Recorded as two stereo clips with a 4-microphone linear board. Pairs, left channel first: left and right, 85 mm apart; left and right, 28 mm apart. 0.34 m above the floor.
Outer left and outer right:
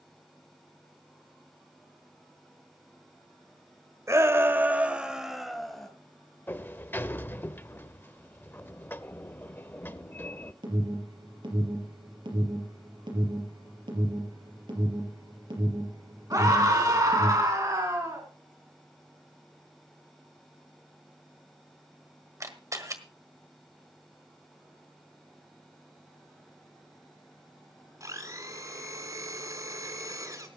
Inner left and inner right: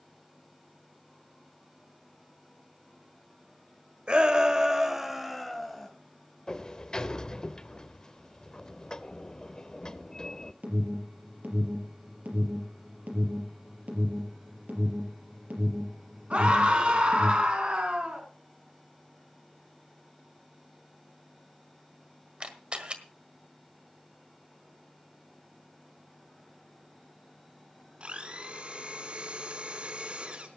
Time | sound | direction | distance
4.1 | a shout | 35° right (ahead or behind) | 1.2 m
6.5 | a sliding door | 25° left (ahead or behind) | 0.5 m
10.6 | an alarm | 70° right (ahead or behind) | 4.5 m
16.3 | a scream | 45° right (ahead or behind) | 3.5 m
22.4 | a camera shutter | 40° right (ahead or behind) | 1.6 m
28.0 | a blender | 45° right (ahead or behind) | 2 m